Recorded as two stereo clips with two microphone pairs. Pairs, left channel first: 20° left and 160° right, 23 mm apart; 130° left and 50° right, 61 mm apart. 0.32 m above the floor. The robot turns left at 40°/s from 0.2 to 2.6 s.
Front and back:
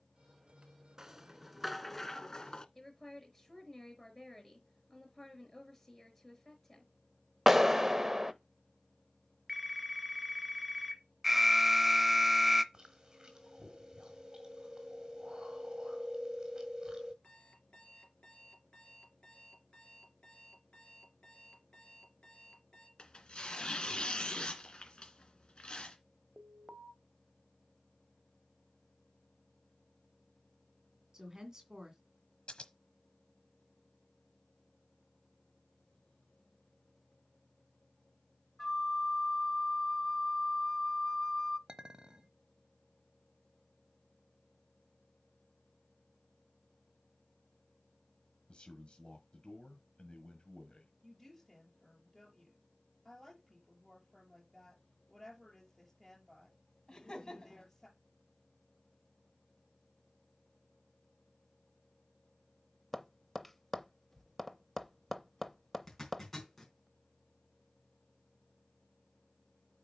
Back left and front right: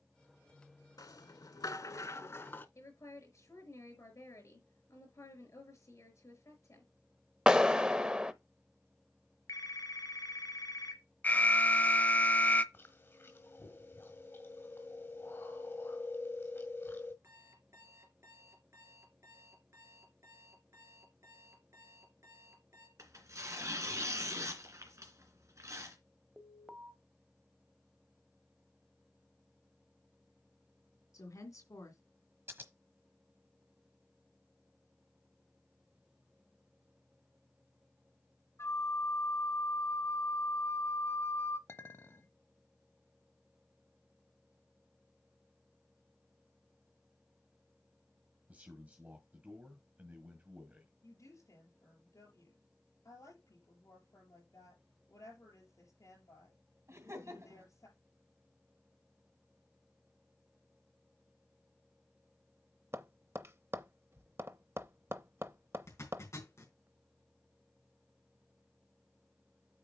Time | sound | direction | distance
1.0 | a rattle | 140° left | 0.6 m
2.8 | a woman speaking | 95° left | 5 m
7.5 | a clap | 115° right | 0.7 m
9.5 | a phone ringing | 110° left | 2.5 m
11.2 | an alarm | 130° left | 0.6 m
12.7 | chewing | 160° left | 1.9 m
17.2 | an alarm clock | 15° right | 2.5 m
23.0 | tearing paper | 20° right | 2.5 m
26.4 | an alarm | 135° right | 0.8 m
31.1 | a woman speaking | 140° left | 2 m
32.5 | scissors | 5° right | 1.1 m
38.6 | a flute | 85° left | 0.6 m
41.7 | a clink | 160° left | 0.9 m
48.5 | a man speaking | 5° left | 1.6 m
51.0 | a woman speaking | 105° left | 5.5 m
56.9 | laughter | 25° right | 2.5 m
62.9 | tapping | 55° right | 0.6 m
65.9 | a zipper | 95° left | 4 m